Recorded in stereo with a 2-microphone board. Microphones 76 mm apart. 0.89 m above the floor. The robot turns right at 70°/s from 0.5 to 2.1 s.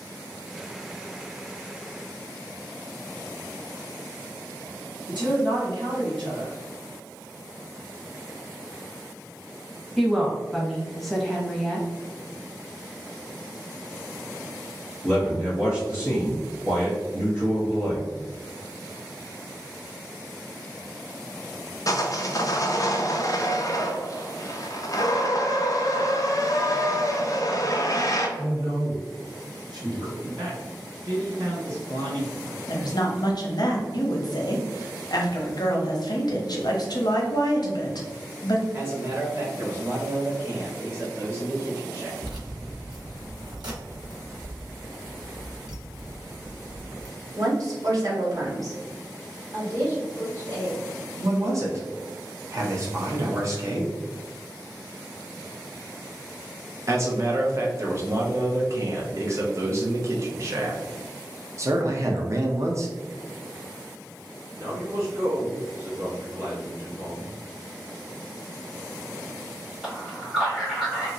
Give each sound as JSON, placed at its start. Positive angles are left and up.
{"t": 5.1, "sound": "a woman speaking", "side_deg": -70, "distance_m": 1.6}
{"t": 10.0, "sound": "a woman speaking", "side_deg": 0, "distance_m": 0.9}
{"t": 15.0, "sound": "a man speaking", "side_deg": -10, "distance_m": 1.0}
{"t": 21.9, "sound": "sawing", "side_deg": 50, "distance_m": 0.5}
{"t": 28.4, "sound": "a man speaking", "side_deg": -65, "distance_m": 1.9}
{"t": 30.2, "sound": "a man speaking", "side_deg": -65, "distance_m": 1.6}
{"t": 32.7, "sound": "a woman speaking", "side_deg": 60, "distance_m": 0.8}
{"t": 38.7, "sound": "a man speaking", "side_deg": -35, "distance_m": 1.3}
{"t": 42.2, "sound": "keys jangling", "side_deg": -70, "distance_m": 1.2}
{"t": 47.4, "sound": "a woman speaking", "side_deg": -50, "distance_m": 1.3}
{"t": 49.5, "sound": "a woman speaking", "side_deg": -40, "distance_m": 1.8}
{"t": 51.2, "sound": "a man speaking", "side_deg": -40, "distance_m": 0.9}
{"t": 56.9, "sound": "a man speaking", "side_deg": -40, "distance_m": 0.8}
{"t": 61.6, "sound": "a man speaking", "side_deg": -40, "distance_m": 0.6}
{"t": 64.6, "sound": "a man speaking", "side_deg": -35, "distance_m": 1.5}
{"t": 69.8, "sound": "a man speaking", "side_deg": 5, "distance_m": 1.6}